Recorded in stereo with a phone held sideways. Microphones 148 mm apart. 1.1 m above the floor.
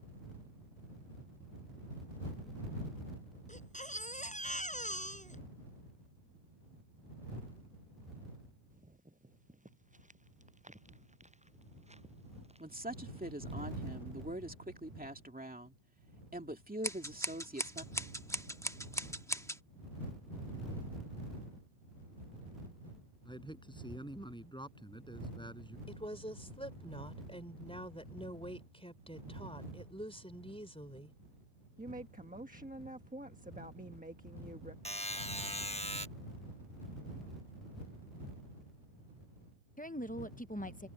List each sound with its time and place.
3.5 s a baby crying: 55° left (ahead or behind)
8.7 s footsteps: 65° right (ahead or behind); by 13.6 s 40° right (ahead or behind)
12.6 s a woman speaking: 80° right
16.8 s scissors: 20° left (ahead or behind)
23.2 s a man speaking: 35° left (ahead or behind)
25.9 s a woman speaking: 40° left (ahead or behind)
31.8 s a woman speaking: 65° right (ahead or behind)
34.9 s a buzzer: 45° left (ahead or behind)
39.8 s a woman speaking: 65° left (ahead or behind)